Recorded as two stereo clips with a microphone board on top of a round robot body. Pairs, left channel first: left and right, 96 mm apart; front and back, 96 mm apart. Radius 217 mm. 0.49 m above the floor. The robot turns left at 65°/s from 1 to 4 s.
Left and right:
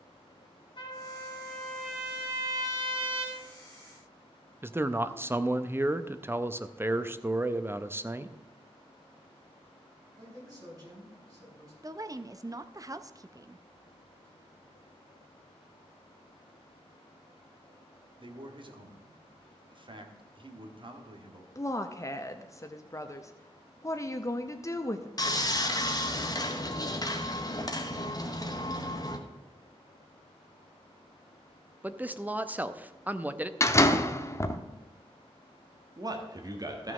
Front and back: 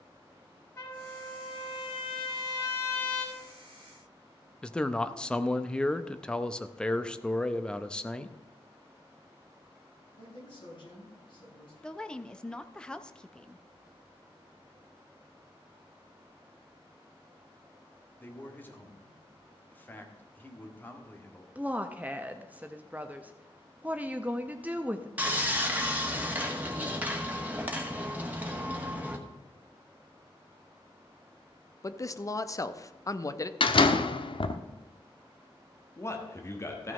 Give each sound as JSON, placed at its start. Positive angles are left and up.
{"t": 0.8, "sound": "a trumpet", "azimuth_deg": 60, "distance_m": 3.0}
{"t": 4.6, "sound": "a man speaking", "azimuth_deg": -70, "distance_m": 0.8}
{"t": 10.2, "sound": "a woman speaking", "azimuth_deg": -40, "distance_m": 6.0}
{"t": 11.8, "sound": "a woman speaking", "azimuth_deg": -75, "distance_m": 0.8}
{"t": 18.2, "sound": "a man speaking", "azimuth_deg": -70, "distance_m": 1.8}
{"t": 21.6, "sound": "a woman speaking", "azimuth_deg": 115, "distance_m": 0.9}
{"t": 25.2, "sound": "sawing", "azimuth_deg": 115, "distance_m": 1.8}
{"t": 31.8, "sound": "a man speaking", "azimuth_deg": -25, "distance_m": 0.8}
{"t": 33.6, "sound": "a door slam", "azimuth_deg": 30, "distance_m": 0.9}
{"t": 36.0, "sound": "a man speaking", "azimuth_deg": -55, "distance_m": 1.6}